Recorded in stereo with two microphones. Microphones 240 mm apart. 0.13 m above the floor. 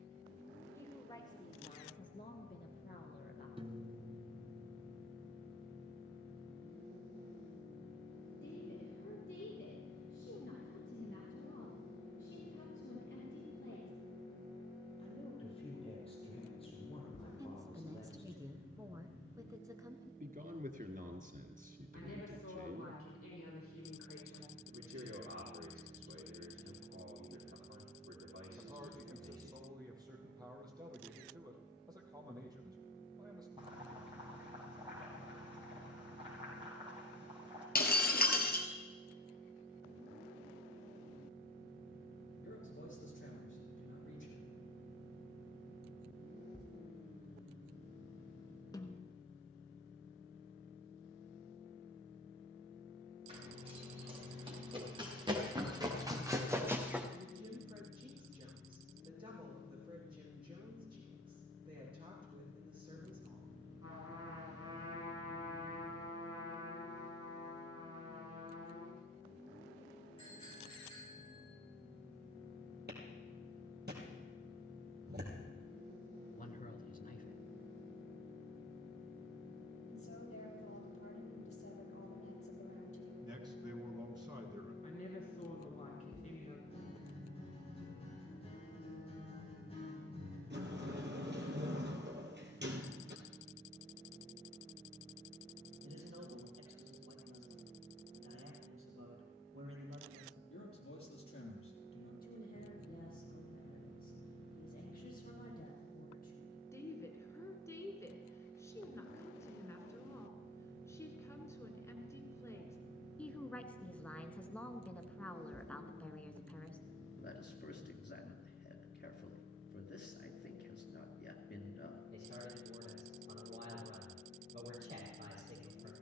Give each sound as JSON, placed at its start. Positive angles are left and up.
{"t": 0.7, "sound": "a woman speaking", "side_deg": 10, "distance_m": 1.6}
{"t": 3.6, "sound": "a piano", "side_deg": -25, "distance_m": 0.6}
{"t": 8.4, "sound": "a woman speaking", "side_deg": 55, "distance_m": 3.0}
{"t": 15.0, "sound": "a woman speaking", "side_deg": 25, "distance_m": 4.0}
{"t": 17.4, "sound": "a woman speaking", "side_deg": -15, "distance_m": 1.3}
{"t": 20.2, "sound": "a man speaking", "side_deg": -35, "distance_m": 1.6}
{"t": 21.9, "sound": "a woman speaking", "side_deg": 75, "distance_m": 5.5}
{"t": 24.6, "sound": "a man speaking", "side_deg": -60, "distance_m": 4.0}
{"t": 28.6, "sound": "a man speaking", "side_deg": -15, "distance_m": 3.0}
{"t": 33.6, "sound": "boiling", "side_deg": -20, "distance_m": 5.5}
{"t": 37.8, "sound": "breaking glass", "side_deg": 40, "distance_m": 1.8}
{"t": 42.4, "sound": "a man speaking", "side_deg": 55, "distance_m": 6.0}
{"t": 48.7, "sound": "a snare drum", "side_deg": 15, "distance_m": 1.0}
{"t": 53.3, "sound": "running footsteps", "side_deg": -25, "distance_m": 6.5}
{"t": 57.1, "sound": "a woman speaking", "side_deg": -20, "distance_m": 7.0}
{"t": 63.8, "sound": "a trumpet", "side_deg": 80, "distance_m": 8.5}
{"t": 70.2, "sound": "a bicycle bell", "side_deg": 25, "distance_m": 6.5}
{"t": 72.9, "sound": "a clap", "side_deg": -45, "distance_m": 4.0}
{"t": 76.3, "sound": "a man speaking", "side_deg": 35, "distance_m": 1.2}
{"t": 79.9, "sound": "a woman speaking", "side_deg": 65, "distance_m": 4.0}
{"t": 83.2, "sound": "a man speaking", "side_deg": -15, "distance_m": 1.7}
{"t": 84.8, "sound": "a woman speaking", "side_deg": 30, "distance_m": 1.8}
{"t": 86.7, "sound": "a guitar", "side_deg": 25, "distance_m": 6.5}
{"t": 90.5, "sound": "a sliding door", "side_deg": -45, "distance_m": 2.0}
{"t": 95.8, "sound": "a man speaking", "side_deg": -65, "distance_m": 3.5}
{"t": 100.5, "sound": "a man speaking", "side_deg": 65, "distance_m": 3.5}
{"t": 102.2, "sound": "a woman speaking", "side_deg": 40, "distance_m": 5.0}
{"t": 106.7, "sound": "a woman speaking", "side_deg": 10, "distance_m": 1.7}
{"t": 113.2, "sound": "a woman speaking", "side_deg": 5, "distance_m": 1.2}
{"t": 117.2, "sound": "a man speaking", "side_deg": 45, "distance_m": 2.5}
{"t": 122.1, "sound": "a man speaking", "side_deg": -35, "distance_m": 5.5}